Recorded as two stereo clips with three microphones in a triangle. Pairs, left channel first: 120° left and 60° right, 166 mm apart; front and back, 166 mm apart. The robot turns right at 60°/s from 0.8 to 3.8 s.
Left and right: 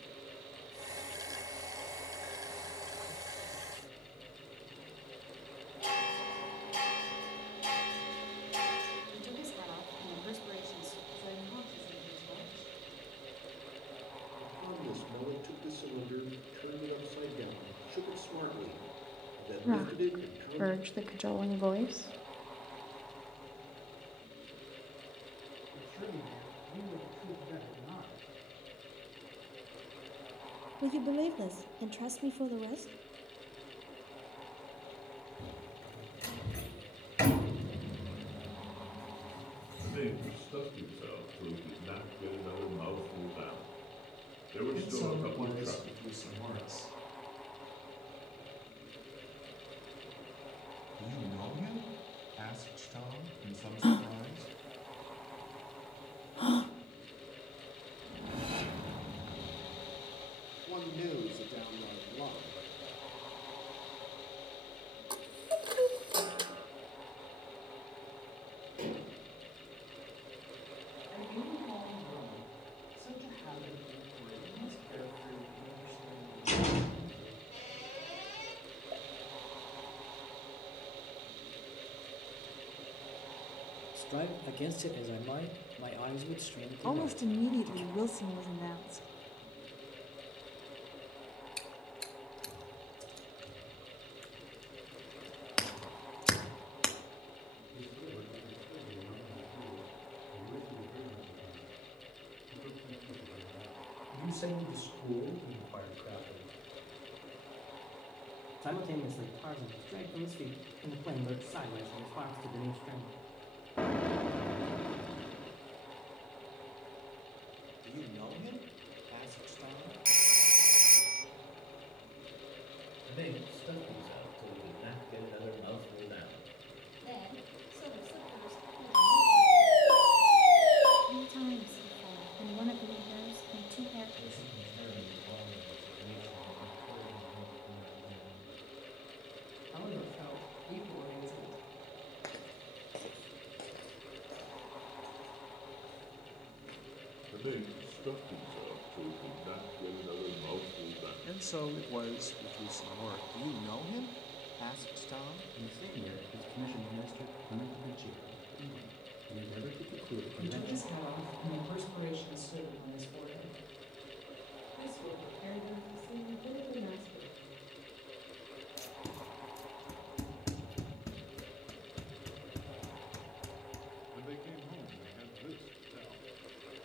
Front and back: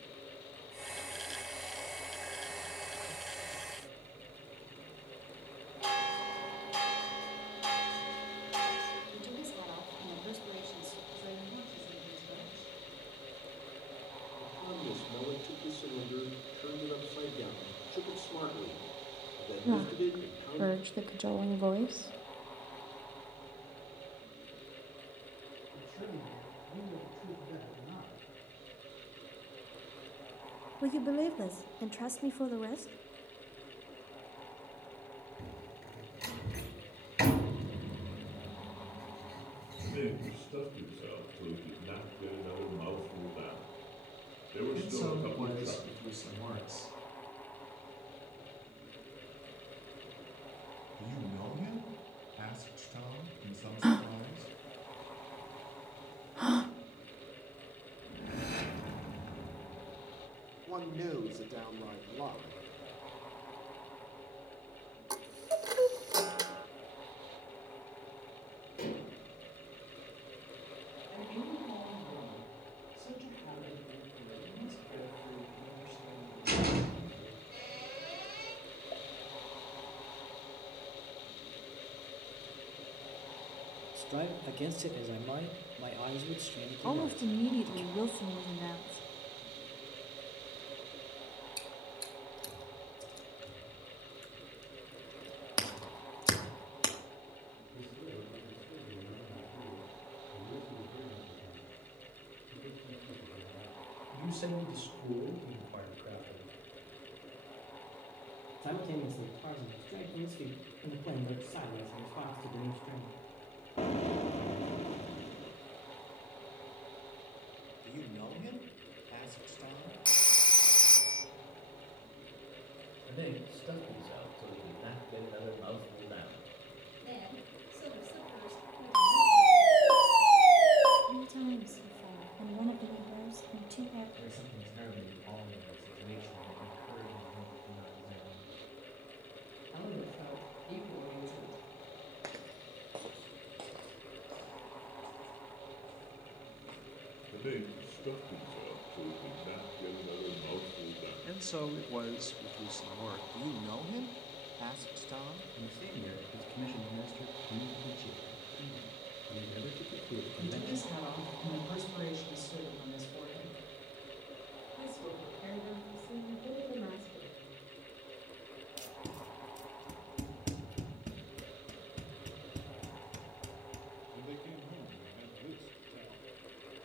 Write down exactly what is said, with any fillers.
Mullet took the cylinder, turned it upside down, shook it smartly, then ah, lifted it and counted. Urged the cajoling voice. Will you believe this and trust me for the rest? Then you stuffed yourself till you could not get another mouthful down. There were still a couple of trucks with some marks. Do you know him? Asked Tom in some surprise. One knows a downright lie. Strive against it as I might, my eyes would strain to Almost night. Immediately, Wilson was announced. You send me to school, inquired Crawford. Simultaneously, Tarzan was dragged from his feet, and the plane lurched sideways in response to the new string. Do you know him? Asked Tom. They stuffed themselves so they could not get another mouthful down. Then, so the suckers three times so far, and one of the windows and two actors. Something terribly wrong with the situation and encouraging him to come down. Oliver felt equally as it. They stuffed themselves so they could not get another mouthful down. And so it was with Lucy Moore. Do you know him? Asked Tom. In the same year, his commission minister came to the jail. And he never took the clue. He took his hat off, and the perspiration stood on his forehead. This will prepare them to see the bit of the master. When they came home, they had this to tell.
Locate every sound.
5.8 s a bell: 85° left, 5.5 m
9.1 s a woman speaking: 125° right, 1.7 m
11.1 s a woman speaking: straight behind, 4.5 m
14.4 s a man speaking: 50° right, 1.9 m
19.6 s a woman speaking: 140° right, 0.7 m
25.7 s a man speaking: 150° right, 4 m
30.8 s a woman speaking: 70° right, 0.7 m
35.4 s a door slam: 165° right, 6 m
39.8 s a man speaking: 145° right, 3.5 m
44.7 s a man speaking: 130° right, 5.5 m
51.0 s a man speaking: 150° right, 4 m
53.8 s a gasp: 95° left, 0.6 m
58.0 s a whoosh: 5° right, 2.0 m
60.7 s a man speaking: 115° left, 1.7 m
65.1 s a chime: 115° right, 0.5 m
68.8 s dishes clattering: 25° right, 1.7 m
71.1 s a woman speaking: 40° left, 5.5 m
76.5 s a door slam: 170° left, 4 m
78.9 s a pop: 30° right, 1.1 m
84.0 s a man speaking: 150° left, 1.0 m
86.8 s a woman speaking: 70° left, 0.6 m
91.6 s chewing: 40° left, 1.3 m
97.7 s a man speaking: 165° right, 6 m
104.1 s a man speaking: 170° right, 3.5 m
108.6 s a man speaking: 30° left, 1.7 m
113.8 s an explosion: 40° left, 0.9 m
117.8 s a man speaking: 20° right, 1.8 m
120.0 s a phone ringing: 60° right, 0.5 m
123.1 s a man speaking: 115° left, 4 m
127.0 s a woman speaking: 175° right, 3.5 m
128.9 s a fire alarm: 95° left, 3 m
131.1 s a woman speaking: 140° right, 1.0 m
134.2 s a man speaking: 85° left, 3.5 m
139.7 s a woman speaking: 45° left, 4.5 m
142.2 s footsteps: 150° left, 0.6 m; by 146.8 s 120° left, 3.5 m
147.3 s a man speaking: 5° right, 1.6 m
151.2 s a man speaking: 80° left, 0.8 m
153.3 s a man speaking: 150° left, 0.7 m
155.6 s a man speaking: straight ahead, 1.3 m
160.4 s a woman speaking: 65° left, 3.5 m
164.8 s a woman speaking: 80° left, 4 m
168.8 s tape being pulled: 175° right, 1.2 m
174.1 s a man speaking: 160° right, 1.6 m